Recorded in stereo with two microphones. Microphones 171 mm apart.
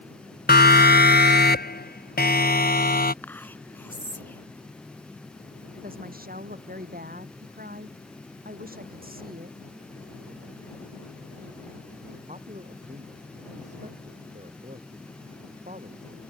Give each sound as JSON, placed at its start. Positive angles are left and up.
{"t": 0.5, "sound": "a siren", "side_deg": 60}
{"t": 3.2, "sound": "whispering", "side_deg": 10}
{"t": 5.8, "sound": "a woman speaking", "side_deg": -55}
{"t": 12.3, "sound": "a man speaking", "side_deg": -40}